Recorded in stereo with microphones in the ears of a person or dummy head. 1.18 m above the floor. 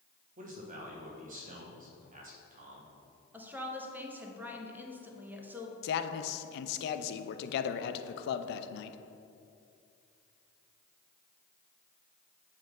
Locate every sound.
0.4 s a man speaking: 50° right (ahead or behind), 0.9 m
3.3 s a woman speaking: centre (ahead or behind), 1.0 m
5.8 s a man speaking: 75° left (ahead or behind), 0.6 m